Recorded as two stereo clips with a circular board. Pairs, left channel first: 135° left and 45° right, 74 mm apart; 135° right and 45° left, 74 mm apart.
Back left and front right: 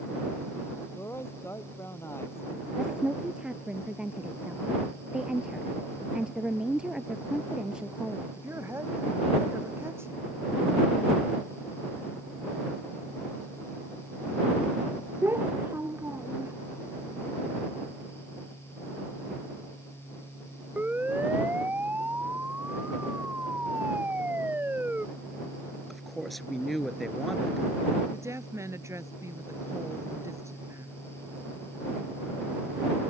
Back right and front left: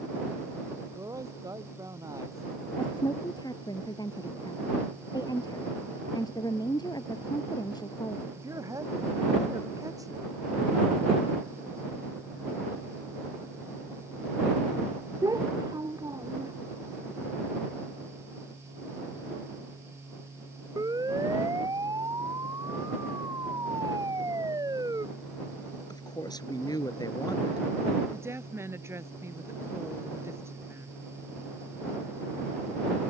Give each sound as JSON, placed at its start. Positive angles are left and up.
{"t": 0.9, "sound": "a man speaking", "azimuth_deg": 80}
{"t": 2.8, "sound": "a woman speaking", "azimuth_deg": -125}
{"t": 8.4, "sound": "a man speaking", "azimuth_deg": 10}
{"t": 15.2, "sound": "a child speaking", "azimuth_deg": 10}
{"t": 20.8, "sound": "a siren", "azimuth_deg": 20}
{"t": 25.9, "sound": "a woman speaking", "azimuth_deg": -140}
{"t": 28.1, "sound": "a woman speaking", "azimuth_deg": -5}